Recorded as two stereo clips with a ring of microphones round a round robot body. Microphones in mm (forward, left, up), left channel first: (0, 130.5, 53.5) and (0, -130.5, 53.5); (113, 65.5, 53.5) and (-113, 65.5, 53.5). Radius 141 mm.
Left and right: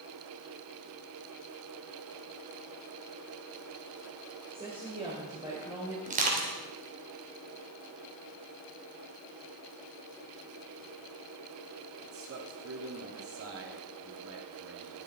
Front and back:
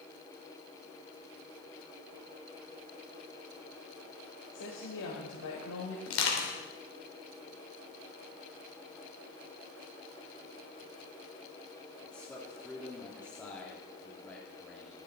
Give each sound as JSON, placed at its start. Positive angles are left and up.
{"t": 4.5, "sound": "a woman speaking", "azimuth_deg": -20, "distance_m": 2.5}
{"t": 6.1, "sound": "crushing", "azimuth_deg": -30, "distance_m": 2.5}
{"t": 12.0, "sound": "a man speaking", "azimuth_deg": -85, "distance_m": 1.8}